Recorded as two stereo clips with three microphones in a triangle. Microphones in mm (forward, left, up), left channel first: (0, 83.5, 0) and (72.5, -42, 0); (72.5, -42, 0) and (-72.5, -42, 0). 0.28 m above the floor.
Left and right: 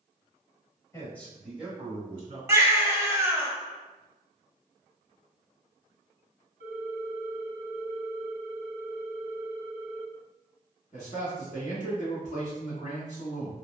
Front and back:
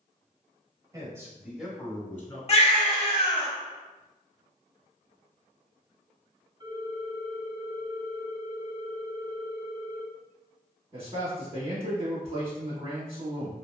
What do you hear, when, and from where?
0.9 s a man speaking: 160° left, 0.9 m; by 2.4 s 55° right, 1.1 m
2.5 s a baby crying: 5° left, 0.7 m
6.6 s a ringtone: 130° left, 1.8 m
10.9 s a man speaking: 140° left, 1.8 m